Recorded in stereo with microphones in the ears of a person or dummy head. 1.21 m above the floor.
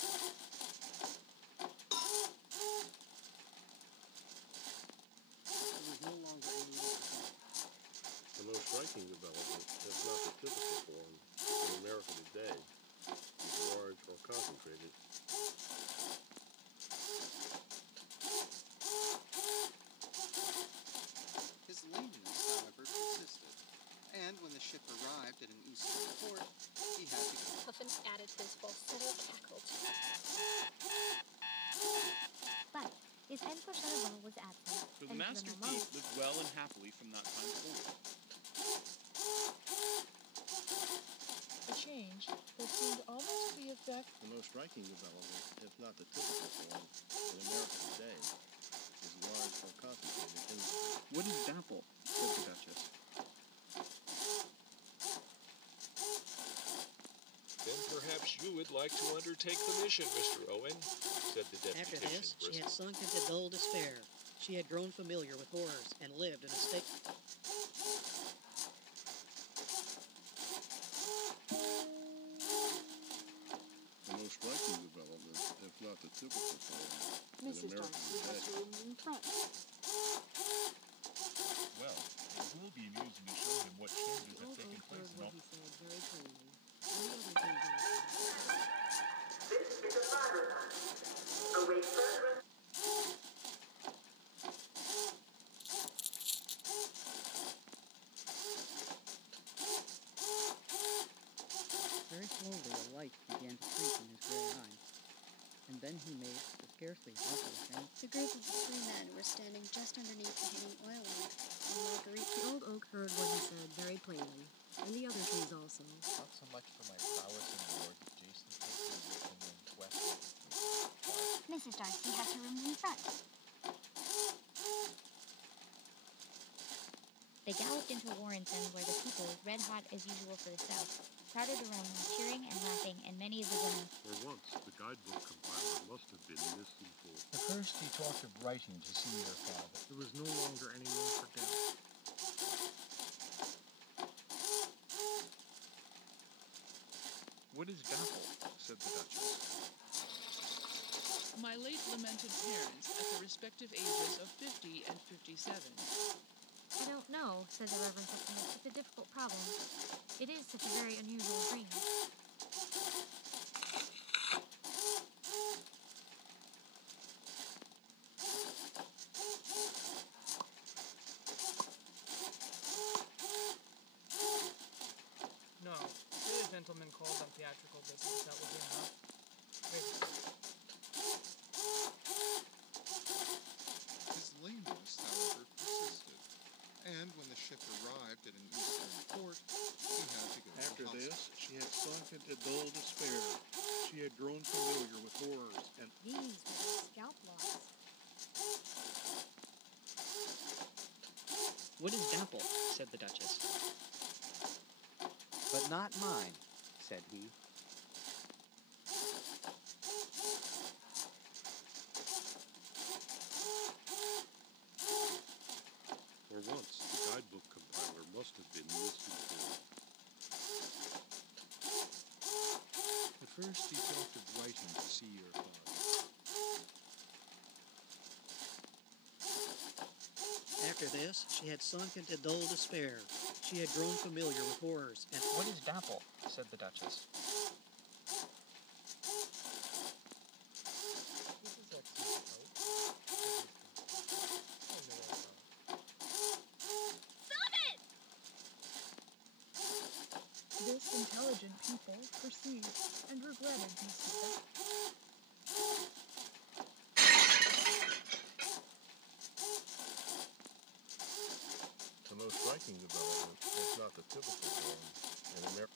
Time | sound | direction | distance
1.9 | a cowbell | 80° left | ?
5.8 | a man speaking | 80° left | ?
8.4 | a man speaking | 55° right (ahead or behind) | ?
21.7 | a man speaking | 65° left (ahead or behind) | ?
27.6 | a woman speaking | 25° left (ahead or behind) | ?
29.8 | an alarm clock | 15° left (ahead or behind) | ?
32.7 | a woman speaking | 5° right (ahead or behind) | ?
35.0 | a man speaking | 50° right (ahead or behind) | ?
41.7 | a woman speaking | 30° left (ahead or behind) | ?
44.2 | a man speaking | 55° right (ahead or behind) | ?
51.1 | a man speaking | 60° right (ahead or behind) | ?
57.6 | a man speaking | 55° left (ahead or behind) | ?
61.7 | a man speaking | 40° right (ahead or behind) | ?
71.5 | a guitar | 65° right (ahead or behind) | ?
74.1 | a man speaking | 55° right (ahead or behind) | ?
77.4 | a woman speaking | 25° right (ahead or behind) | ?
81.7 | a man speaking | 45° right (ahead or behind) | ?
84.3 | a woman speaking | 30° right (ahead or behind) | ?
87.3 | a fire alarm | 55° right (ahead or behind) | ?
95.6 | a dropped coin | centre (ahead or behind) | ?
102.1 | a man speaking | 5° right (ahead or behind) | ?
108.0 | a woman speaking | 60° left (ahead or behind) | ?
112.4 | a woman speaking | 55° left (ahead or behind) | ?
116.2 | a man speaking | 25° left (ahead or behind) | ?
121.5 | a woman speaking | 5° left (ahead or behind) | ?
127.5 | a woman speaking | 35° left (ahead or behind) | ?
134.0 | a man speaking | 10° left (ahead or behind) | ?
137.3 | a man speaking | 20° left (ahead or behind) | ?
139.9 | a man speaking | 10° left (ahead or behind) | ?
147.5 | a man speaking | 50° right (ahead or behind) | ?
149.9 | boiling | 25° left (ahead or behind) | ?
151.3 | a woman speaking | 35° left (ahead or behind) | ?
156.8 | a woman speaking | 80° right | ?
163.6 | tearing paper | 35° left (ahead or behind) | ?
170.4 | a pop | 80° right | ?
175.6 | a woman speaking | 80° left | ?
180.0 | a door slam | 20° left (ahead or behind) | ?
184.2 | a man speaking | 55° left (ahead or behind) | ?
190.6 | a man speaking | 40° right (ahead or behind) | ?
196.0 | a woman speaking | 70° left (ahead or behind) | ?
201.8 | a man speaking | 40° right (ahead or behind) | ?
205.5 | a man speaking | 15° left (ahead or behind) | ?
216.3 | a man speaking | 60° right (ahead or behind) | ?
223.2 | a man speaking | 70° right (ahead or behind) | ?
225.9 | a snare drum | 75° left (ahead or behind) | ?
230.6 | a man speaking | 35° left (ahead or behind) | ?
235.3 | a man speaking | 20° right (ahead or behind) | ?
241.4 | a man speaking | 85° right | ?
247.2 | a shout | centre (ahead or behind) | ?
250.6 | a woman speaking | 60° right (ahead or behind) | ?
257.0 | breaking glass | 50° right (ahead or behind) | ?
262.1 | a man speaking | 60° right (ahead or behind) | ?